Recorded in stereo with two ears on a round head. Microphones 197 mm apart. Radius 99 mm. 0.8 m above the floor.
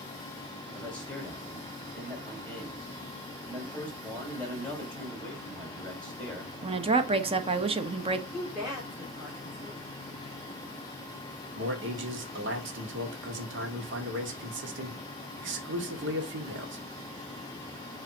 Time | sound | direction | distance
0.7 | a man speaking | 5° left (ahead or behind) | 4.5 m
6.6 | a woman speaking | 25° right (ahead or behind) | 0.9 m
8.3 | a woman speaking | centre (ahead or behind) | 4.5 m
11.6 | a man speaking | 55° right (ahead or behind) | 1.9 m